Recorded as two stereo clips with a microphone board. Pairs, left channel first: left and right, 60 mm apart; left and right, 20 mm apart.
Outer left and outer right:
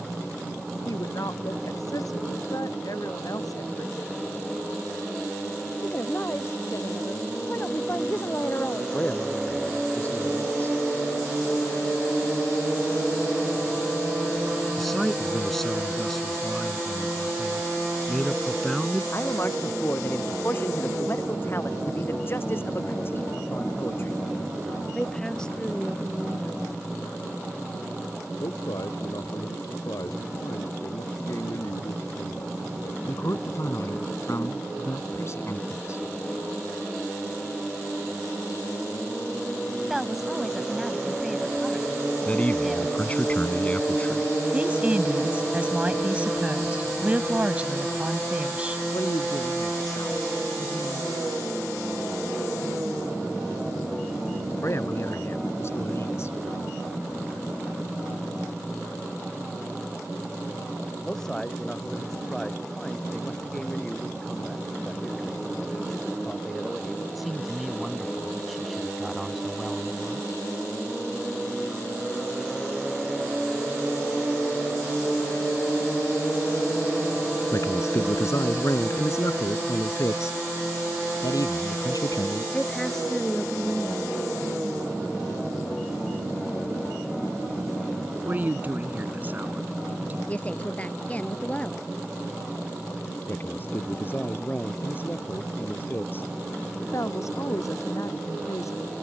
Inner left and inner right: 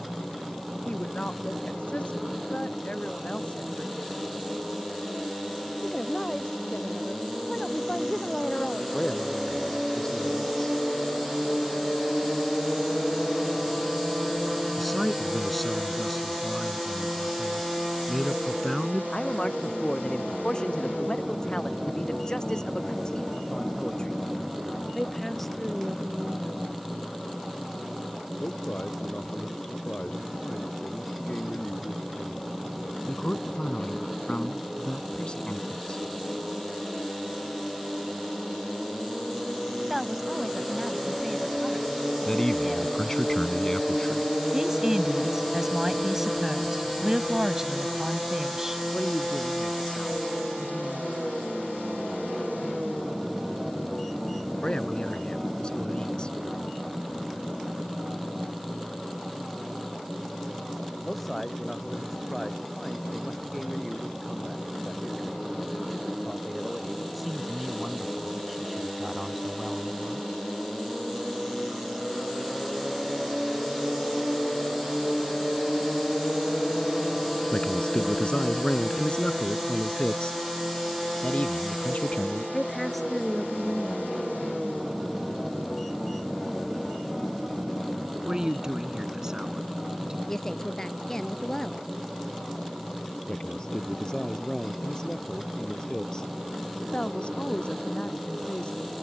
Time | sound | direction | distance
0.8 | a woman speaking | 70° left (ahead or behind) | ?
5.8 | a woman speaking | 40° left (ahead or behind) | ?
8.9 | a man speaking | 25° left (ahead or behind) | ?
14.8 | a man speaking | 5° left (ahead or behind) | ?
19.1 | a man speaking | 40° left (ahead or behind) | ?
24.9 | a woman speaking | 10° left (ahead or behind) | ?
28.4 | a man speaking | 65° left (ahead or behind) | ?
33.1 | a man speaking | 50° left (ahead or behind) | ?
39.9 | a woman speaking | 5° right (ahead or behind) | ?
42.2 | a man speaking | 25° left (ahead or behind) | ?
44.5 | a woman speaking | 25° right (ahead or behind) | ?
48.9 | a woman speaking | 75° left (ahead or behind) | ?
54.6 | a man speaking | 50° left (ahead or behind) | ?
61.0 | a man speaking | 10° left (ahead or behind) | ?
67.2 | a man speaking | centre (ahead or behind) | ?
77.5 | a man speaking | 55° left (ahead or behind) | ?
81.2 | a man speaking | 75° left (ahead or behind) | ?
82.5 | a woman speaking | 10° left (ahead or behind) | ?
88.2 | a woman speaking | 30° right (ahead or behind) | ?
90.3 | a woman speaking | 25° left (ahead or behind) | ?
93.3 | a man speaking | 35° left (ahead or behind) | ?
96.9 | a woman speaking | 55° left (ahead or behind) | ?